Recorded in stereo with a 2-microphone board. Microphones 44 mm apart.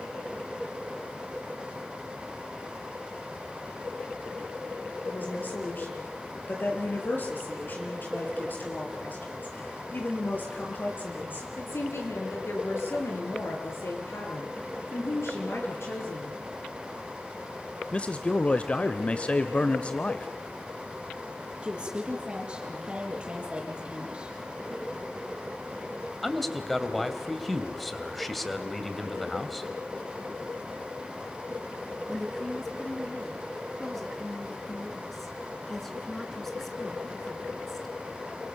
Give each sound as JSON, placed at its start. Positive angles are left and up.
{"t": 5.0, "sound": "a woman speaking", "side_deg": 45, "distance_m": 6.0}
{"t": 11.6, "sound": "a woman speaking", "side_deg": 75, "distance_m": 6.0}
{"t": 17.9, "sound": "a man speaking", "side_deg": 30, "distance_m": 0.9}
{"t": 21.6, "sound": "a woman speaking", "side_deg": -20, "distance_m": 8.0}
{"t": 26.2, "sound": "a man speaking", "side_deg": 5, "distance_m": 2.0}
{"t": 32.1, "sound": "a woman speaking", "side_deg": 5, "distance_m": 3.5}